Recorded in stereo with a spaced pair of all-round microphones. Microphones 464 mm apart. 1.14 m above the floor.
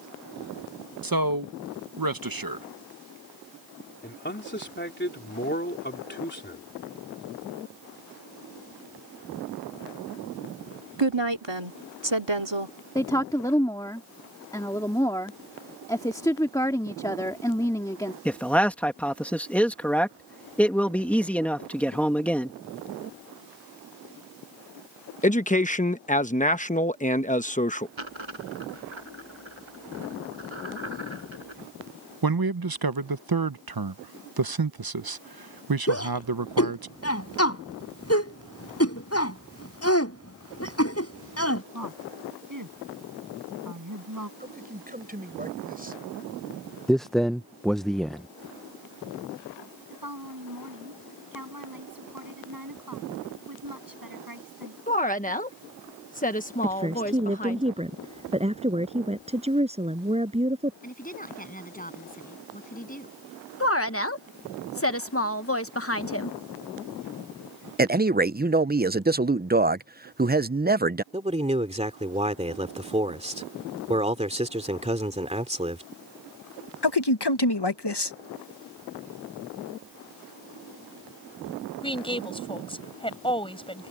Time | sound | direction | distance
1.0 | a man speaking | 45° right (ahead or behind) | ?
4.0 | a man speaking | 25° left (ahead or behind) | ?
11.0 | a woman speaking | 65° right (ahead or behind) | ?
12.9 | a woman speaking | 5° left (ahead or behind) | ?
18.2 | a man speaking | 5° left (ahead or behind) | ?
25.2 | a man speaking | 15° left (ahead or behind) | ?
28.0 | a dropped coin | 85° right | ?
32.2 | a man speaking | 50° right (ahead or behind) | ?
35.9 | a shout | 30° left (ahead or behind) | ?
41.7 | a woman speaking | 40° right (ahead or behind) | ?
44.4 | a man speaking | 20° right (ahead or behind) | ?
46.9 | a man speaking | centre (ahead or behind) | ?
49.9 | a woman speaking | 45° right (ahead or behind) | ?
54.9 | a woman speaking | 15° left (ahead or behind) | ?
56.6 | a woman speaking | 15° right (ahead or behind) | ?
60.8 | a woman speaking | 15° left (ahead or behind) | ?
63.6 | a woman speaking | 30° left (ahead or behind) | ?
67.8 | a man speaking | 20° right (ahead or behind) | ?
71.1 | a man speaking | 15° right (ahead or behind) | ?
76.8 | a man speaking | 60° left (ahead or behind) | ?
81.8 | a woman speaking | 10° left (ahead or behind) | ?